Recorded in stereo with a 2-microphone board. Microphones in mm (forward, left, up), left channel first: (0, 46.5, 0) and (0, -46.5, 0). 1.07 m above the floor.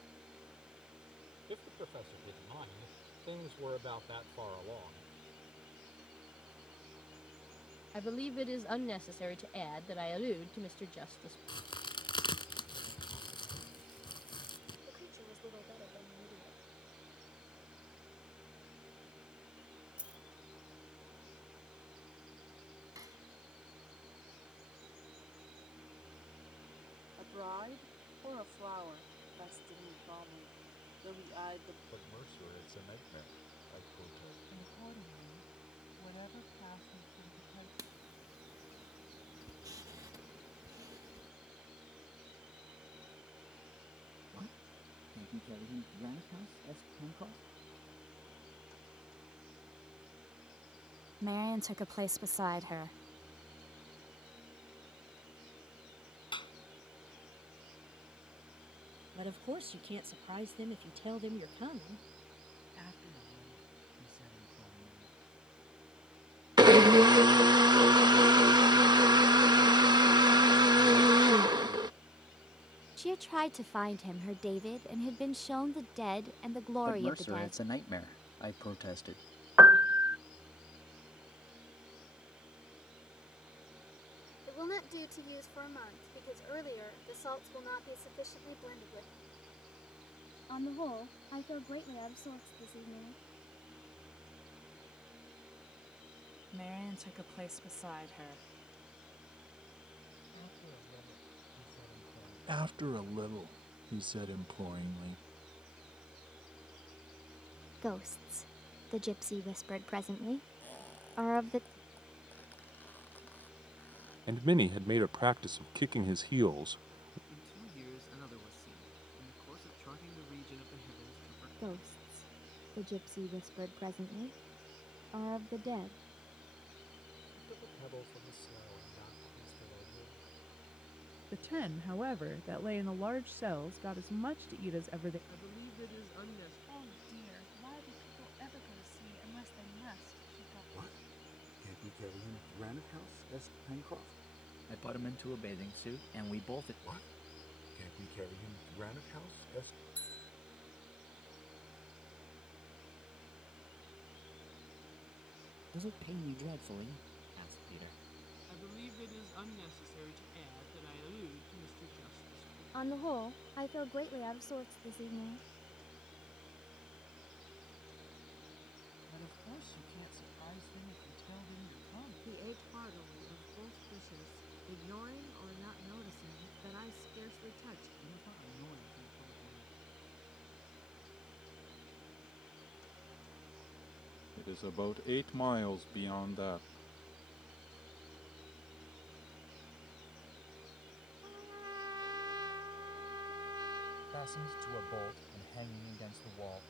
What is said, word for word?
If the professor didn't mind, things were about that far along. I believe it is unnecessary to add that I allude to Mister Justice. The creature was little better than an idiot. A bride or a flower? Asked him calmly, though he eyed the... But Mercer, it's a nightmare, I quoted. And accordingly, whatever passes through the pipe. What? Can't you carry him to Granite House? Asked Pencroft. Marion took a place beside her. But of course you can't surprise them if you tell them you're coming. After all, he said imploringly. She had tried to find him, her David, and had been shown the dead and the glory but Mercer, of the dead. It's a nightmare, I protested. It will not do to use for a month, because earlier the salts will not be sufficiently blended with. On the whole, I feel greatly out of sorts this evening. Marion took a place beside her. After a little, he said imploringly. Ghosts, the gypsy whispered presently, are of the... And Minnie had made a practice of kicking his heels. In two years, another was seen. In the course of charting the region of the heavens to... Ghosts, the gypsy whispered presently, are of the dead. The ten, however, that lay in the large cells got as much to eat as ever they... I believe it is unnecessary. Oh dear, why do people ever go to sea unless they must? She thought. What? Can't we carry him to Granite House? Asked Pencroft. I put him into a bathing suit, and we both... What? Can't we carry him to Granite House? Asked... Does it pain you dreadfully? Asked Peter. I believe it is unnecessary to add that I allude to Mister Justice. On the whole, I feel greatly out of sorts this evening. But of course you can't surprise them if you tell them to come. He ate heartily of both dishes, ignoring or not noticing that I scarcely touched him. Not annoying people. It is about eight miles beyond that. Fastened to a bolt and hanging against the wall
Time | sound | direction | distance
1.5 | a man speaking | 80° right | ?
7.9 | a woman speaking | 15° left (ahead or behind) | ?
11.5 | a crack | 60° left (ahead or behind) | ?
14.9 | a woman speaking | 35° right (ahead or behind) | ?
20.0 | a dropped coin | 15° right (ahead or behind) | ?
22.9 | cutlery clinking | 40° right (ahead or behind) | ?
27.2 | a woman speaking | 65° right (ahead or behind) | ?
31.9 | a man speaking | 60° left (ahead or behind) | ?
34.5 | a woman speaking | 70° left (ahead or behind) | ?
37.8 | writing | 40° right (ahead or behind) | ?
44.3 | a man speaking | 50° right (ahead or behind) | ?
51.2 | a woman speaking | 40° right (ahead or behind) | ?
56.3 | a clap | 60° left (ahead or behind) | ?
59.1 | a woman speaking | 80° right | ?
62.8 | a man speaking | 10° right (ahead or behind) | ?
66.6 | a blender | 50° right (ahead or behind) | ?
73.0 | a woman speaking | centre (ahead or behind) | ?
76.8 | a man speaking | 50° left (ahead or behind) | ?
79.6 | a piano | 25° right (ahead or behind) | ?
84.5 | a woman speaking | 40° left (ahead or behind) | ?
90.5 | a woman speaking | 65° left (ahead or behind) | ?
96.5 | a woman speaking | 5° right (ahead or behind) | ?
100.3 | a man speaking | 75° left (ahead or behind) | ?
102.5 | a man speaking | 60° right (ahead or behind) | ?
107.8 | a woman speaking | 5° right (ahead or behind) | ?
110.6 | a squeak | 20° left (ahead or behind) | ?
114.3 | a man speaking | 50° right (ahead or behind) | ?
117.3 | a man speaking | 5° left (ahead or behind) | ?
121.6 | a woman speaking | 45° right (ahead or behind) | ?
127.4 | a man speaking | 60° left (ahead or behind) | ?
131.3 | a woman speaking | 20° right (ahead or behind) | ?
135.3 | a woman speaking | 35° left (ahead or behind) | ?
136.7 | a woman speaking | 5° right (ahead or behind) | ?
140.7 | a man speaking | 35° right (ahead or behind) | ?
144.7 | a man speaking | 20° left (ahead or behind) | ?
146.8 | a man speaking | 20° left (ahead or behind) | ?
149.9 | a bell | 15° left (ahead or behind) | ?
155.7 | a man speaking | 75° right (ahead or behind) | ?
158.5 | a woman speaking | 5° right (ahead or behind) | ?
162.7 | a woman speaking | 45° left (ahead or behind) | ?
169.1 | a woman speaking | 55° left (ahead or behind) | ?
172.2 | a woman speaking | 35° right (ahead or behind) | ?
178.0 | a man speaking | 85° left | ?
184.4 | a man speaking | 55° left (ahead or behind) | ?
191.2 | a trumpet | 45° right (ahead or behind) | ?
194.1 | a man speaking | 50° left (ahead or behind) | ?